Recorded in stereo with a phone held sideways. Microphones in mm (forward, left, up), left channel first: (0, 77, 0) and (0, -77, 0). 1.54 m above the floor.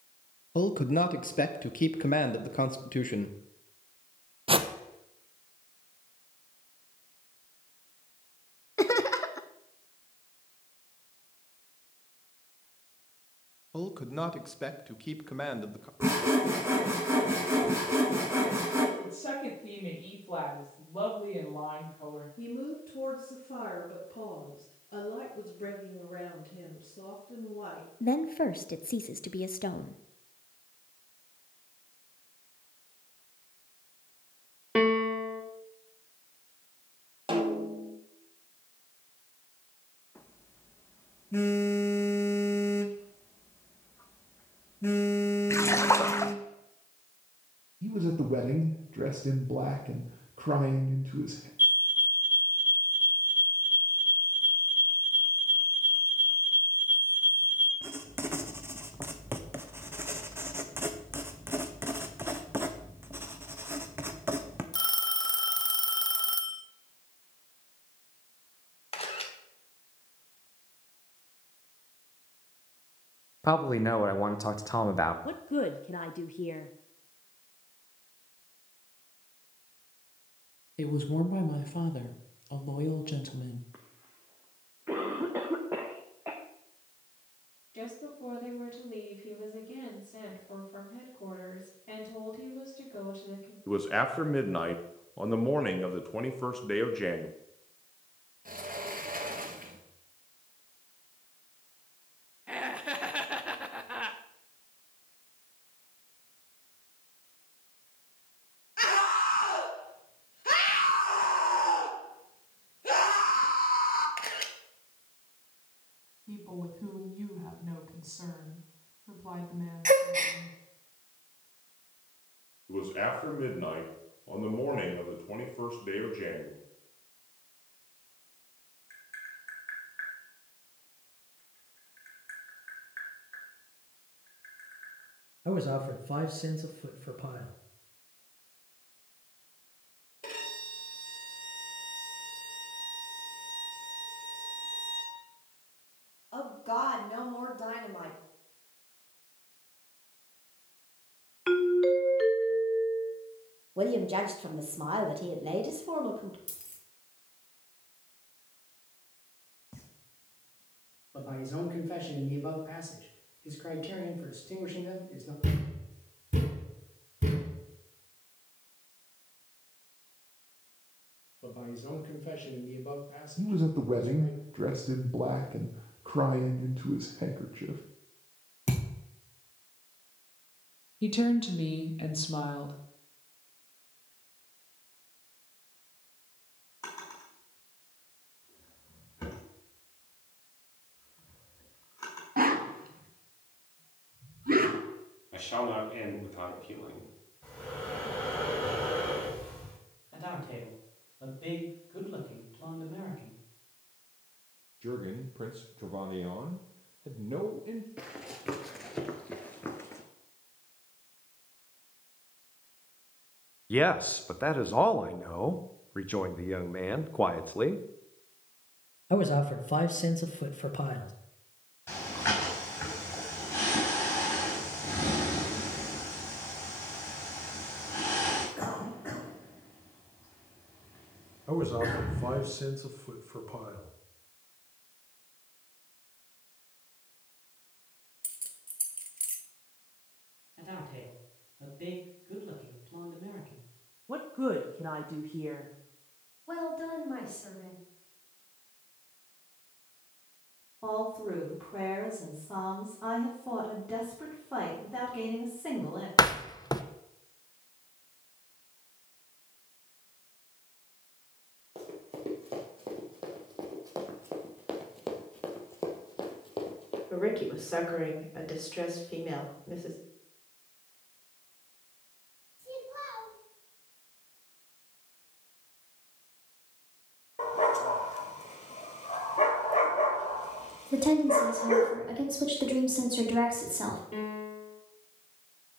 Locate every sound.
0.6 s a man speaking: 65° left (ahead or behind), 0.9 m
4.5 s a whoosh: 35° right (ahead or behind), 0.7 m
8.8 s laughter: 20° left (ahead or behind), 0.6 m
13.7 s a man speaking: 5° left (ahead or behind), 1.0 m
16.0 s sawing: 15° right (ahead or behind), 3 m
19.0 s a woman speaking: 35° left (ahead or behind), 3 m
22.4 s a woman speaking: 70° left (ahead or behind), 3.5 m
28.0 s a woman speaking: 75° left (ahead or behind), 0.7 m
34.8 s a piano: 5° right (ahead or behind), 2 m
37.3 s a snare drum: 35° right (ahead or behind), 2 m
40.1 s a phone buzzing: 15° left (ahead or behind), 0.8 m
45.5 s a splash: 20° left (ahead or behind), 0.5 m
47.8 s a man speaking: 65° right (ahead or behind), 1.2 m
51.6 s a fire alarm: 70° right (ahead or behind), 2.5 m
57.8 s writing: 15° right (ahead or behind), 0.9 m
64.7 s a phone ringing: 25° left (ahead or behind), 0.6 m
68.9 s a camera shutter: 40° left (ahead or behind), 1.5 m
73.4 s a man speaking: 25° left (ahead or behind), 0.9 m
75.2 s a woman speaking: 55° left (ahead or behind), 0.5 m
80.8 s a woman speaking: 75° left (ahead or behind), 1.3 m
83.7 s a cough: 15° right (ahead or behind), 1.3 m
87.7 s a woman speaking: 60° left (ahead or behind), 3.5 m
93.7 s a man speaking: centre (ahead or behind), 0.9 m
98.5 s a sliding door: 70° right (ahead or behind), 1.3 m
102.5 s laughter: 10° right (ahead or behind), 1.3 m
108.8 s a scream: 75° left (ahead or behind), 1.8 m
114.2 s a camera shutter: 80° left, 0.8 m
116.3 s a woman speaking: 20° right (ahead or behind), 3.5 m
119.8 s a gasp: 60° right (ahead or behind), 0.9 m
122.7 s a man speaking: 70° left (ahead or behind), 3 m
128.9 s tapping: 20° left (ahead or behind), 5.5 m
135.4 s a man speaking: 85° right, 1.1 m
140.2 s a violin: 70° left (ahead or behind), 3 m
146.3 s a woman speaking: 45° left (ahead or behind), 3 m
151.5 s a doorbell: centre (ahead or behind), 1.2 m
153.8 s a woman speaking: 40° right (ahead or behind), 1.9 m
156.5 s a dropped coin: 55° left (ahead or behind), 3.5 m
159.7 s a pop: 15° left (ahead or behind), 1.6 m
161.1 s a man speaking: 15° left (ahead or behind), 4.5 m
165.4 s a thud: 55° right (ahead or behind), 4.5 m
171.4 s a man speaking: 55° left (ahead or behind), 2.5 m
173.4 s a man speaking: 40° right (ahead or behind), 1.0 m
178.7 s a thud: 50° left (ahead or behind), 3.5 m
181.0 s a woman speaking: 40° left (ahead or behind), 1.8 m
186.8 s a drawer: 20° left (ahead or behind), 5 m
192.4 s a whoosh: 75° right (ahead or behind), 1.1 m
195.3 s a man speaking: 50° left (ahead or behind), 3.5 m
197.4 s breathing: 10° left (ahead or behind), 5 m
200.1 s a man speaking: 30° left (ahead or behind), 4.5 m
204.8 s a man speaking: 40° right (ahead or behind), 0.9 m
208.0 s running footsteps: 5° right (ahead or behind), 2.0 m; by 210.0 s 20° left (ahead or behind), 1.6 m
213.7 s a man speaking: 10° left (ahead or behind), 0.8 m
219.1 s a man speaking: 55° left (ahead or behind), 1.2 m
221.9 s breathing: 15° left (ahead or behind), 5 m
228.6 s a cough: 15° left (ahead or behind), 5 m
231.5 s a man speaking: 20° right (ahead or behind), 1.9 m
238.2 s keys jangling: 70° right (ahead or behind), 1.2 m
240.6 s a man speaking: 75° right (ahead or behind), 3.5 m
244.1 s a woman speaking: 15° right (ahead or behind), 1.1 m
246.5 s a woman speaking: 5° left (ahead or behind), 4.5 m
250.8 s a woman speaking: centre (ahead or behind), 3.5 m
256.2 s a door slam: 25° left (ahead or behind), 0.6 m
261.8 s running footsteps: 45° right (ahead or behind), 3.5 m; by 267.0 s 45° left (ahead or behind), 2 m
267.1 s a woman speaking: 5° left (ahead or behind), 4.5 m
272.6 s a child speaking: 20° right (ahead or behind), 4 m
277.4 s a dog barking: 50° left (ahead or behind), 1.8 m
280.9 s a woman speaking: 25° right (ahead or behind), 3 m
284.1 s a piano: 45° left (ahead or behind), 2.5 m